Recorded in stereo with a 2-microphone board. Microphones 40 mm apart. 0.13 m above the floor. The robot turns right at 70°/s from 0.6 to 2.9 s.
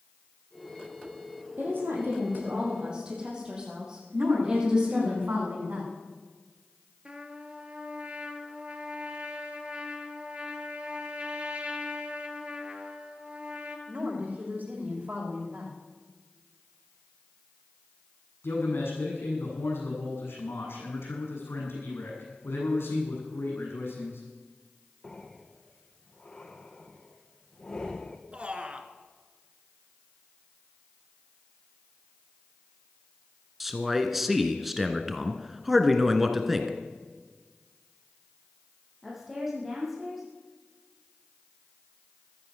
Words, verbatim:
It is not given to all of us to test ourselves, nor and to discover the following that. Nor did he lose any in following that. Gilgamesh dedicated the horns of the bull to Shamash and returned with his friend to Erech, where they were received with great rejoicings. So I see, stammered Tom, hardly knowing what to think. Upstairs and downstairs?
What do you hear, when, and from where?
1.6 s a woman speaking: 115° right, 5 m; by 5.1 s 25° right, 5 m
4.1 s a woman speaking: 65° right (ahead or behind), 8 m
7.0 s a trumpet: 30° right (ahead or behind), 1.6 m
13.9 s a woman speaking: 50° right (ahead or behind), 6 m
18.4 s a man speaking: 80° left, 7.5 m
25.0 s breathing: 20° left (ahead or behind), 1.8 m
28.3 s a man speaking: 35° right (ahead or behind), 1.6 m
33.6 s a man speaking: 5° right (ahead or behind), 1.4 m
39.0 s a woman speaking: 5° right (ahead or behind), 5 m